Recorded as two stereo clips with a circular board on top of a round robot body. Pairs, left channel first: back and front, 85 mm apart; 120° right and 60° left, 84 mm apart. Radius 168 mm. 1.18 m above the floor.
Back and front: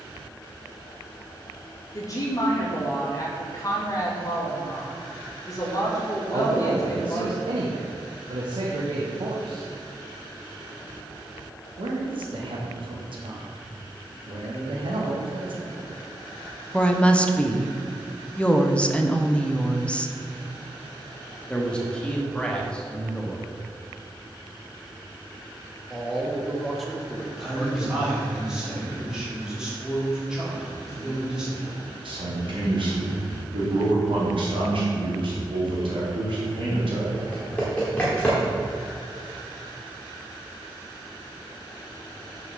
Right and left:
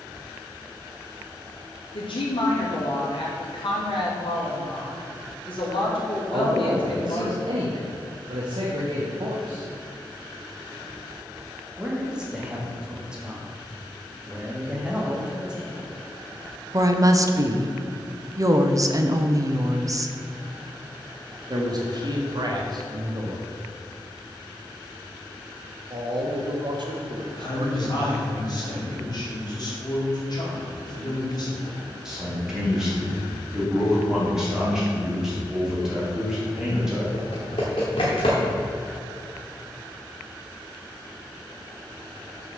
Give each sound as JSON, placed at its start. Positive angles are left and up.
{"t": 1.9, "sound": "a woman speaking", "azimuth_deg": -130, "distance_m": 2.5}
{"t": 6.3, "sound": "a man speaking", "azimuth_deg": 30, "distance_m": 1.0}
{"t": 11.8, "sound": "a man speaking", "azimuth_deg": -20, "distance_m": 1.8}
{"t": 16.7, "sound": "a woman speaking", "azimuth_deg": 105, "distance_m": 0.9}
{"t": 21.5, "sound": "a man speaking", "azimuth_deg": 100, "distance_m": 1.3}
{"t": 25.9, "sound": "a man speaking", "azimuth_deg": 90, "distance_m": 1.4}
{"t": 27.4, "sound": "a man speaking", "azimuth_deg": -85, "distance_m": 3.0}
{"t": 32.0, "sound": "a man speaking", "azimuth_deg": -25, "distance_m": 3.0}
{"t": 37.1, "sound": "typing on a keyboard", "azimuth_deg": -105, "distance_m": 0.9}